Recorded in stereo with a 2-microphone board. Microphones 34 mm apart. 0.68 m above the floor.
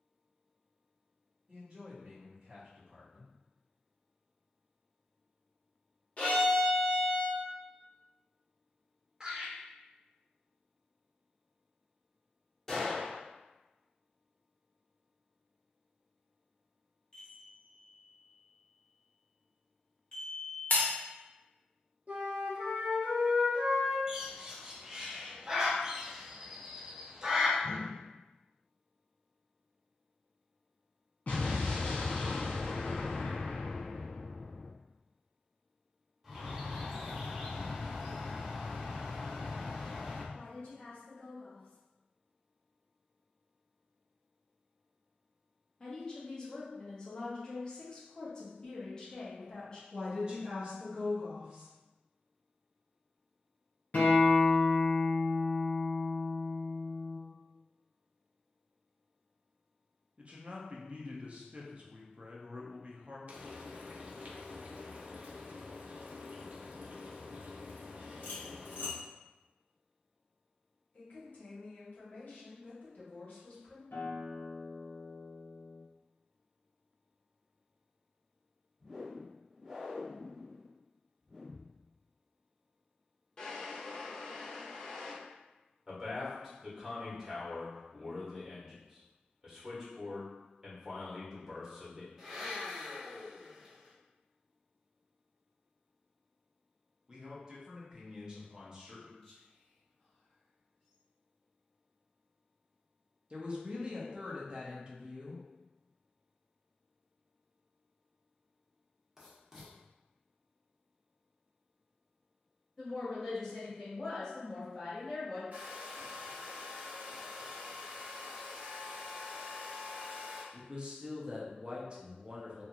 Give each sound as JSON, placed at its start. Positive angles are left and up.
{"t": 1.5, "sound": "a man speaking", "side_deg": -20, "distance_m": 1.2}
{"t": 6.2, "sound": "a violin", "side_deg": 40, "distance_m": 1.0}
{"t": 9.2, "sound": "laughter", "side_deg": -20, "distance_m": 0.7}
{"t": 12.7, "sound": "a gunshot", "side_deg": 15, "distance_m": 1.0}
{"t": 17.1, "sound": "a chime", "side_deg": 20, "distance_m": 0.9}
{"t": 20.7, "sound": "breaking glass", "side_deg": 55, "distance_m": 0.6}
{"t": 22.1, "sound": "a flute", "side_deg": -50, "distance_m": 0.7}
{"t": 24.1, "sound": "a bird", "side_deg": -20, "distance_m": 0.5}
{"t": 27.6, "sound": "a whoosh", "side_deg": 15, "distance_m": 1.4}
{"t": 31.3, "sound": "an explosion", "side_deg": 50, "distance_m": 0.8}
{"t": 36.2, "sound": "a bird", "side_deg": -10, "distance_m": 1.0}
{"t": 40.3, "sound": "a woman speaking", "side_deg": 35, "distance_m": 1.1}
{"t": 45.8, "sound": "a woman speaking", "side_deg": 25, "distance_m": 0.7}
{"t": 49.9, "sound": "a woman speaking", "side_deg": -30, "distance_m": 0.9}
{"t": 53.9, "sound": "a guitar", "side_deg": 50, "distance_m": 1.6}
{"t": 60.2, "sound": "a man speaking", "side_deg": -40, "distance_m": 0.5}
{"t": 63.3, "sound": "frying", "side_deg": -50, "distance_m": 0.5}
{"t": 68.2, "sound": "cutlery clinking", "side_deg": 80, "distance_m": 1.0}
{"t": 70.9, "sound": "a woman speaking", "side_deg": 55, "distance_m": 1.2}
{"t": 73.9, "sound": "a guitar", "side_deg": 65, "distance_m": 1.2}
{"t": 78.8, "sound": "a whoosh", "side_deg": -10, "distance_m": 0.7}
{"t": 83.4, "sound": "a drawer", "side_deg": 25, "distance_m": 0.8}
{"t": 85.9, "sound": "a man speaking", "side_deg": -15, "distance_m": 1.3}
{"t": 92.2, "sound": "a blender", "side_deg": -5, "distance_m": 1.2}
{"t": 97.1, "sound": "a man speaking", "side_deg": -20, "distance_m": 0.8}
{"t": 99.2, "sound": "whispering", "side_deg": 20, "distance_m": 1.5}
{"t": 103.3, "sound": "a woman speaking", "side_deg": -30, "distance_m": 0.6}
{"t": 109.2, "sound": "writing", "side_deg": -10, "distance_m": 0.9}
{"t": 112.8, "sound": "a woman speaking", "side_deg": 5, "distance_m": 1.3}
{"t": 115.5, "sound": "a hair dryer", "side_deg": -50, "distance_m": 0.8}
{"t": 120.5, "sound": "a man speaking", "side_deg": -30, "distance_m": 0.5}